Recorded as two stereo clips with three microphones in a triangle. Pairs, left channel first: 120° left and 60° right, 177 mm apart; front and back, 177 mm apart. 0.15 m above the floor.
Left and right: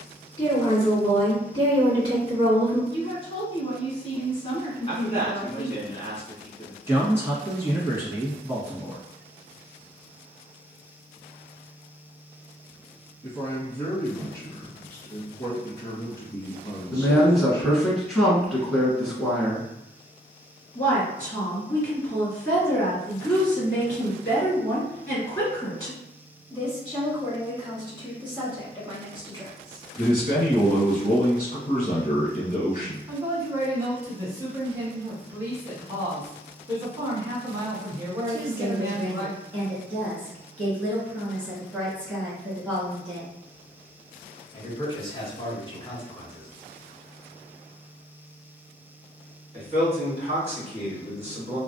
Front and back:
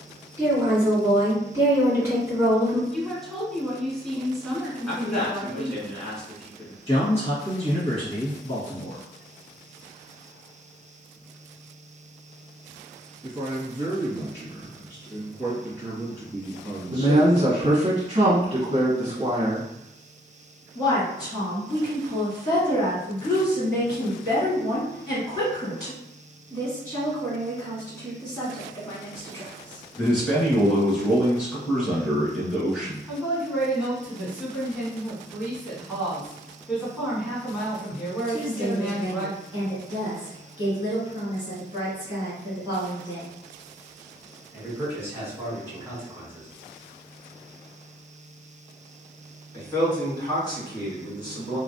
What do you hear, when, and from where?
0.4 s a woman speaking: 130° left, 1.7 m
2.9 s a woman speaking: 85° left, 1.1 m
4.9 s a man speaking: 85° left, 1.4 m
6.9 s a man speaking: 5° left, 1.6 m
13.2 s a man speaking: 165° left, 1.5 m
16.9 s a man speaking: 145° right, 1.4 m
20.8 s a woman speaking: 55° left, 2.0 m
26.5 s a woman speaking: 45° right, 1.5 m
30.0 s a man speaking: 95° left, 1.5 m
33.1 s a man speaking: 105° right, 1.2 m
38.3 s a woman speaking: 130° right, 1.3 m
44.5 s a man speaking: 120° left, 1.3 m
49.5 s a man speaking: 50° right, 1.7 m